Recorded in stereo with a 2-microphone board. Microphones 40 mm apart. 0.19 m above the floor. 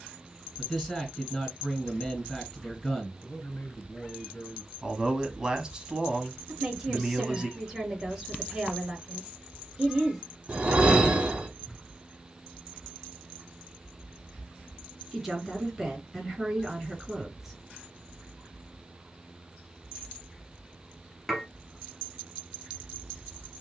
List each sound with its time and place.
0.6 s a man speaking: 10° left (ahead or behind), 2 m
3.2 s a man speaking: 50° left (ahead or behind), 1.6 m
4.8 s a man speaking: 20° right (ahead or behind), 1.0 m
6.5 s a woman speaking: 20° right (ahead or behind), 3 m
10.5 s a whoosh: 25° right (ahead or behind), 1.0 m
15.1 s a woman speaking: 10° right (ahead or behind), 2.5 m
21.3 s dishes clattering: centre (ahead or behind), 1.9 m